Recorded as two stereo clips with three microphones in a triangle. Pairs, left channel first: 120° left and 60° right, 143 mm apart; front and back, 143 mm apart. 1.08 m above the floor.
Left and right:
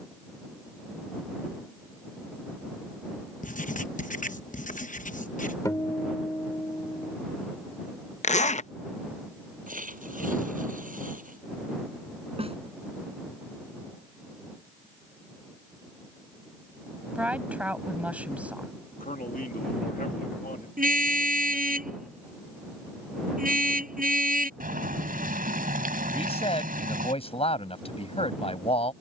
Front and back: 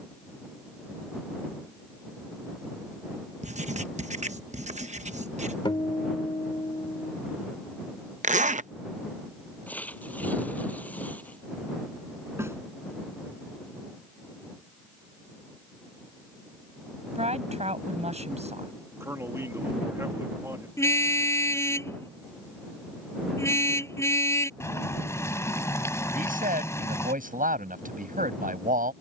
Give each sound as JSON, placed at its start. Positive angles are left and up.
{"t": 3.4, "sound": "writing", "azimuth_deg": 145}
{"t": 5.7, "sound": "a guitar", "azimuth_deg": 55}
{"t": 8.2, "sound": "a zipper", "azimuth_deg": 150}
{"t": 9.7, "sound": "tearing paper", "azimuth_deg": -80}
{"t": 12.4, "sound": "a snare drum", "azimuth_deg": -110}
{"t": 17.1, "sound": "a woman speaking", "azimuth_deg": -140}
{"t": 19.0, "sound": "a man speaking", "azimuth_deg": 110}
{"t": 20.8, "sound": "a car horn", "azimuth_deg": -70}
{"t": 24.6, "sound": "boiling", "azimuth_deg": -70}
{"t": 26.1, "sound": "a man speaking", "azimuth_deg": 165}